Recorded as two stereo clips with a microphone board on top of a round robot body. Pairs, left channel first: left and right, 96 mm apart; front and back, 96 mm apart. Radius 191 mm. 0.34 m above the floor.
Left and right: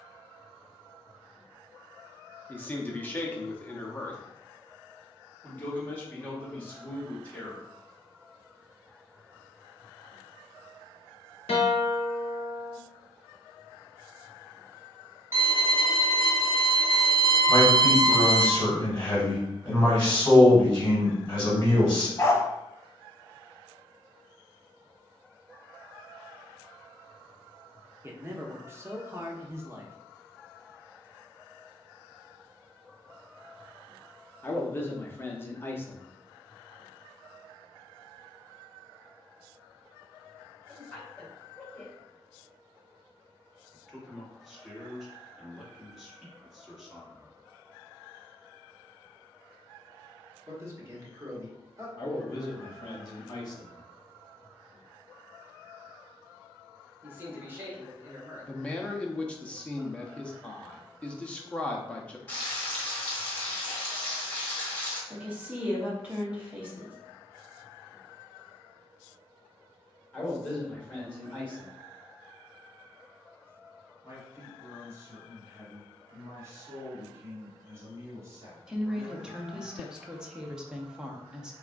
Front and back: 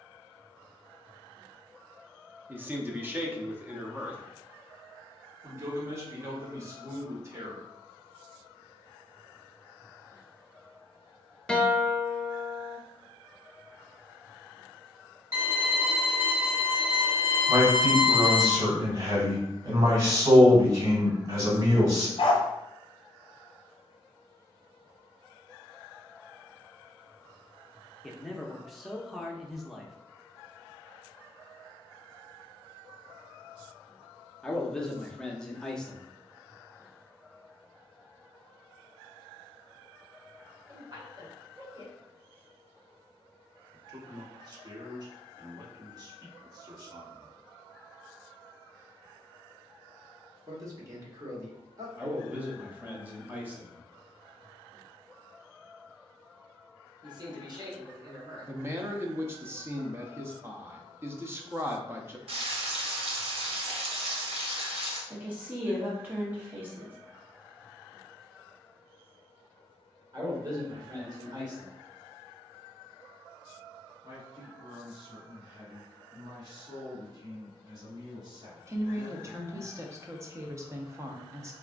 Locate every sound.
2.5 s a man speaking: 135° left, 0.9 m
5.4 s a man speaking: 145° left, 1.4 m
11.5 s a guitar: 80° left, 0.7 m
15.3 s a violin: 140° right, 1.7 m
17.5 s a man speaking: 150° left, 1.8 m
22.2 s a dog barking: 30° left, 0.7 m
28.0 s a man speaking: 95° right, 0.9 m
34.4 s a man speaking: 70° left, 0.9 m
40.7 s a woman speaking: 160° left, 1.9 m
43.7 s a man speaking: straight behind, 1.6 m
50.5 s a man speaking: 140° right, 1.5 m
52.0 s a man speaking: 115° left, 1.1 m
57.0 s a man speaking: 155° right, 1.4 m
58.4 s a man speaking: 150° left, 0.8 m
62.3 s frying: 165° left, 1.1 m
65.1 s a woman speaking: 140° right, 1.2 m
70.1 s a man speaking: 160° left, 1.8 m
74.0 s a man speaking: 140° right, 1.9 m
78.7 s a woman speaking: 165° right, 0.9 m